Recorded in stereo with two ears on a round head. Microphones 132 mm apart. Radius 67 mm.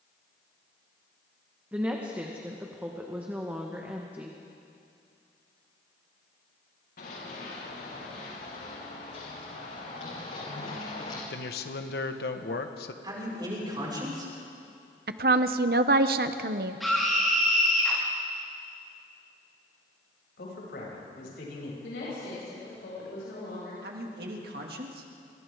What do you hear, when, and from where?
1.7 s a woman speaking: 10° right (ahead or behind), 1.7 m
7.0 s running footsteps: 65° left (ahead or behind), 9 m; by 11.2 s 45° left (ahead or behind), 7 m
11.3 s a man speaking: 80° left, 1.6 m
13.0 s a man speaking: 30° right (ahead or behind), 6 m
15.1 s a woman speaking: 65° right (ahead or behind), 0.8 m
16.8 s a scream: centre (ahead or behind), 3 m
20.4 s a man speaking: 85° left, 8 m
21.8 s a woman speaking: 80° left, 9 m
23.8 s a man speaking: 70° right (ahead or behind), 2.5 m